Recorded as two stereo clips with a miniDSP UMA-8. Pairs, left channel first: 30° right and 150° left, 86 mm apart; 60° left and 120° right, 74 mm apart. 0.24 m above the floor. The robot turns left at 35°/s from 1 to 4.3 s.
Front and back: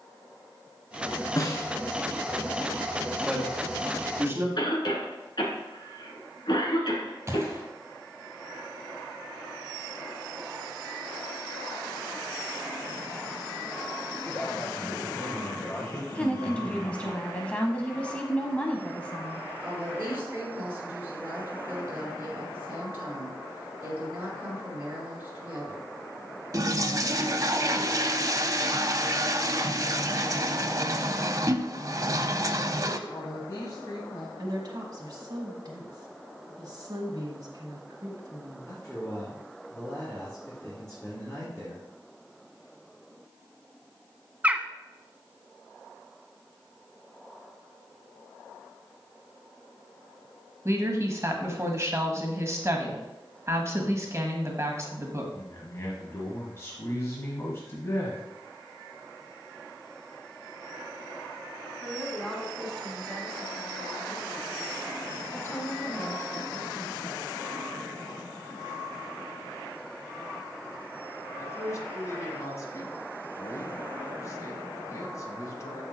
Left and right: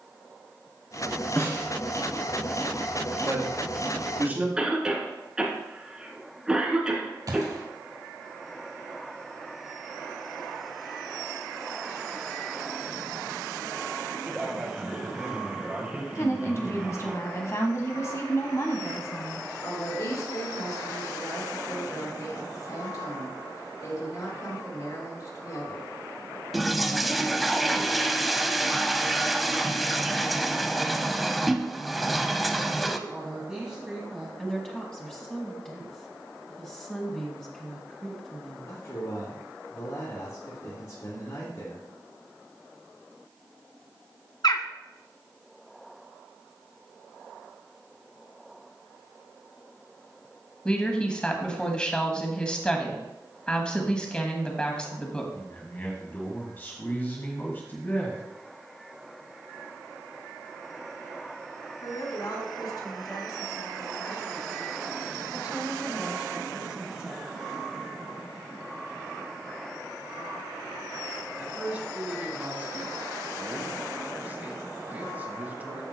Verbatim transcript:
Krishna Connecting to you, mister Webb, and found that you received no money for this month. Although these three customers tried to pay Dorothy at the same time, they did not come from Merrill Lynch together. Although these three customers... And their tops are so dense, the sunbeams cannot creep through them. After a while, the lad asked if they could spend the night there. Later, he sat before the shelves in his study, absently scanning the backs of the book. He met me at the door and squeezes me most to death. Clearly, all the Christians ever the tone of her voice echoed to his head. At first, Billy did not speak. Later, I understand. Faith is a visitor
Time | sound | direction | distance
1.4 | a snare drum | 15° left | 2 m
3.2 | a man speaking | 135° right | 1.8 m
4.6 | a cough | 40° right | 2.5 m
7.3 | a gunshot | 155° right | 2 m
14.3 | a man speaking | 60° right | 1.2 m
16.1 | a woman speaking | 40° left | 1.3 m
19.6 | a woman speaking | 85° left | 4.5 m
26.5 | a toilet flushing | 150° left | 0.5 m
33.1 | a woman speaking | 40° right | 1.4 m
34.4 | a woman speaking | 140° left | 1.4 m
38.7 | a man speaking | 50° left | 3.5 m
44.4 | a bird | 80° left | 0.5 m
50.6 | a woman speaking | 130° left | 1.6 m
55.4 | a man speaking | 10° left | 1.4 m
61.8 | a woman speaking | 55° left | 3 m
65.3 | a woman speaking | 45° right | 1.2 m
71.4 | a man speaking | 60° right | 1.7 m